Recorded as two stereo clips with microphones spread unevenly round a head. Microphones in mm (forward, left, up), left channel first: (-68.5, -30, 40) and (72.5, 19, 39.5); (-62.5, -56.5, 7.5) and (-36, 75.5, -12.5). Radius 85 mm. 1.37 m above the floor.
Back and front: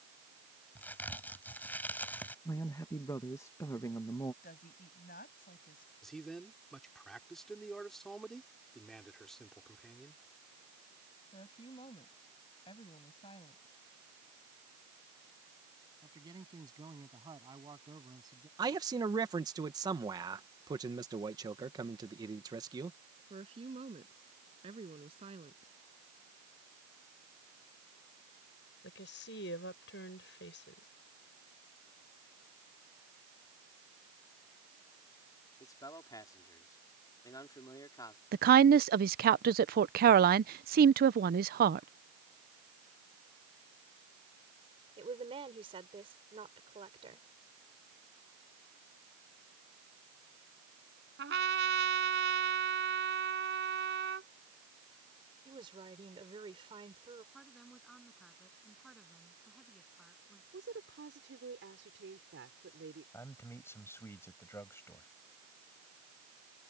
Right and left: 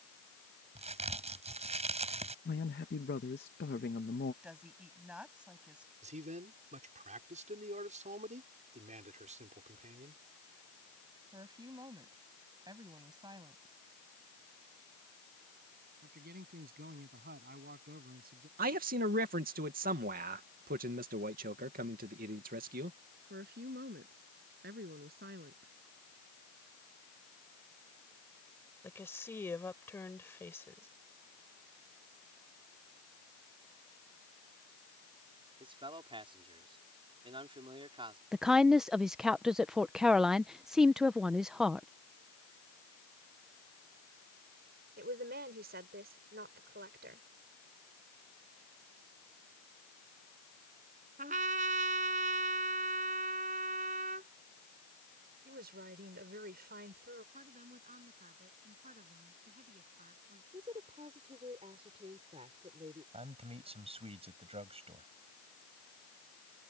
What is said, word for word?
My unhappy brother is starving on the moor. Does he eat nuts like his... Is he then much practiced in the art of psalmody? Demanded her simple companion. For a few moments, everyone was silent. After getting things going at the hut, I walked over and suggested... I have seen a reference to it somewhere, put in Mister Whitechoker, coming to the idiot's rescue. For a few moments, everyone was silent. Like a sea of upturned faces. His fellow passengers, in unfamiliar costumes. The kindness of his captors at Fort Caroline seemed to have won his heart. It was a man who said this, not the collector. He was riding a very fine thoroughbred. Part of them was on the carpet, and part of them, the heaviest part, was... Was it a positively ascertained fact that Lady... I'm to meet some Swedes at the drugstore.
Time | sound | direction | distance
0.8 | a crack | 120° left | ?
2.5 | a man speaking | 90° right | ?
4.4 | a woman speaking | 160° left | ?
6.0 | a man speaking | 110° left | ?
11.3 | a woman speaking | 140° left | ?
16.0 | a man speaking | 85° left | ?
18.6 | a man speaking | 85° left | ?
23.3 | a woman speaking | 75° left | ?
28.8 | a woman speaking | 175° right | ?
35.6 | a man speaking | 130° left | ?
38.3 | a woman speaking | 10° right | ?
45.0 | a woman speaking | 75° left | ?
51.2 | a trumpet | 35° left | ?
55.5 | a woman speaking | 80° left | ?
57.3 | a woman speaking | 110° left | ?
60.5 | a woman speaking | 15° left | ?
63.1 | a man speaking | 125° left | ?